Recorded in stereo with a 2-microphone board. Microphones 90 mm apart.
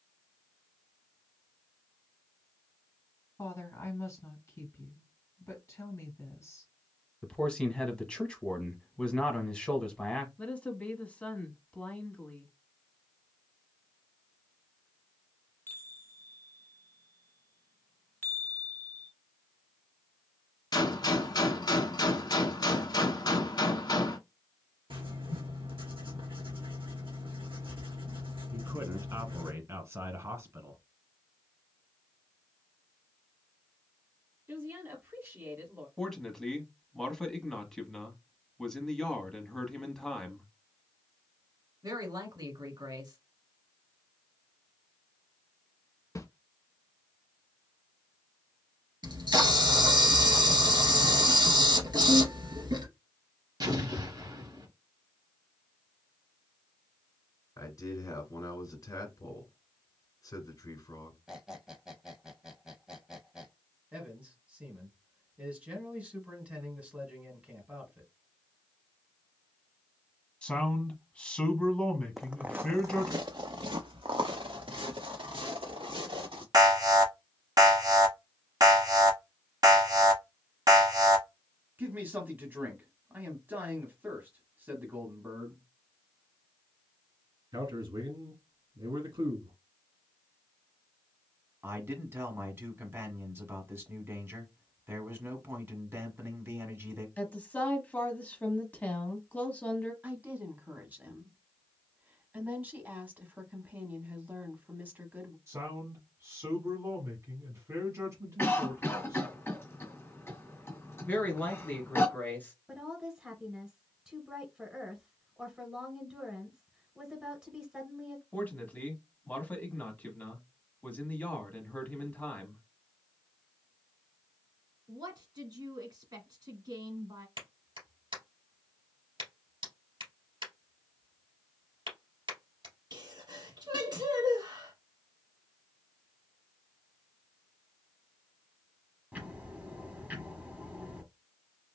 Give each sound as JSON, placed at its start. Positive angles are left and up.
{"t": 3.4, "sound": "a woman speaking", "side_deg": 35, "distance_m": 1.9}
{"t": 7.2, "sound": "a man speaking", "side_deg": 10, "distance_m": 1.1}
{"t": 10.4, "sound": "a woman speaking", "side_deg": 15, "distance_m": 1.1}
{"t": 15.7, "sound": "a chime", "side_deg": 25, "distance_m": 0.5}
{"t": 20.7, "sound": "a gunshot", "side_deg": 50, "distance_m": 0.6}
{"t": 24.9, "sound": "writing", "side_deg": -85, "distance_m": 1.9}
{"t": 28.5, "sound": "a man speaking", "side_deg": -35, "distance_m": 1.5}
{"t": 34.5, "sound": "a woman speaking", "side_deg": -25, "distance_m": 1.7}
{"t": 36.0, "sound": "a man speaking", "side_deg": 5, "distance_m": 1.0}
{"t": 41.8, "sound": "a woman speaking", "side_deg": -55, "distance_m": 2.0}
{"t": 46.1, "sound": "a whoosh", "side_deg": 35, "distance_m": 0.7}
{"t": 49.0, "sound": "a camera shutter", "side_deg": -60, "distance_m": 2.0}
{"t": 53.6, "sound": "an explosion", "side_deg": -55, "distance_m": 2.0}
{"t": 57.6, "sound": "a man speaking", "side_deg": 45, "distance_m": 1.3}
{"t": 61.3, "sound": "a squeak", "side_deg": -5, "distance_m": 1.0}
{"t": 63.9, "sound": "a man speaking", "side_deg": -15, "distance_m": 1.6}
{"t": 70.4, "sound": "a man speaking", "side_deg": 10, "distance_m": 1.3}
{"t": 72.2, "sound": "footsteps", "side_deg": -5, "distance_m": 0.5}
{"t": 76.5, "sound": "an alarm", "side_deg": -45, "distance_m": 1.1}
{"t": 81.8, "sound": "a man speaking", "side_deg": -20, "distance_m": 1.1}
{"t": 87.5, "sound": "a man speaking", "side_deg": -60, "distance_m": 3.0}
{"t": 91.6, "sound": "a man speaking", "side_deg": -25, "distance_m": 1.3}
{"t": 97.2, "sound": "a woman speaking", "side_deg": 20, "distance_m": 1.0}
{"t": 100.0, "sound": "a woman speaking", "side_deg": -20, "distance_m": 1.0}
{"t": 105.5, "sound": "a man speaking", "side_deg": -35, "distance_m": 1.4}
{"t": 108.4, "sound": "a cough", "side_deg": 25, "distance_m": 1.7}
{"t": 111.1, "sound": "a woman speaking", "side_deg": 20, "distance_m": 1.8}
{"t": 112.7, "sound": "a woman speaking", "side_deg": -10, "distance_m": 1.1}
{"t": 118.3, "sound": "a man speaking", "side_deg": 20, "distance_m": 1.2}
{"t": 124.9, "sound": "a woman speaking", "side_deg": -50, "distance_m": 1.7}
{"t": 127.4, "sound": "a clap", "side_deg": -70, "distance_m": 2.5}
{"t": 132.9, "sound": "a sneeze", "side_deg": -50, "distance_m": 2.5}
{"t": 139.1, "sound": "ticking", "side_deg": -20, "distance_m": 1.1}